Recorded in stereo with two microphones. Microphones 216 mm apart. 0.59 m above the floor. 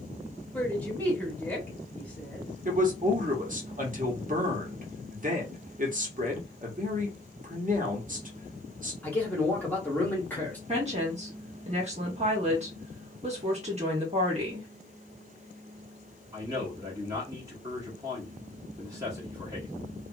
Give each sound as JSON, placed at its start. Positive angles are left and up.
{"t": 0.5, "sound": "a woman speaking", "side_deg": 5, "distance_m": 1.2}
{"t": 2.6, "sound": "a man speaking", "side_deg": -40, "distance_m": 1.2}
{"t": 9.0, "sound": "a man speaking", "side_deg": 10, "distance_m": 1.2}
{"t": 10.7, "sound": "a woman speaking", "side_deg": -30, "distance_m": 1.2}
{"t": 16.3, "sound": "a man speaking", "side_deg": -15, "distance_m": 1.2}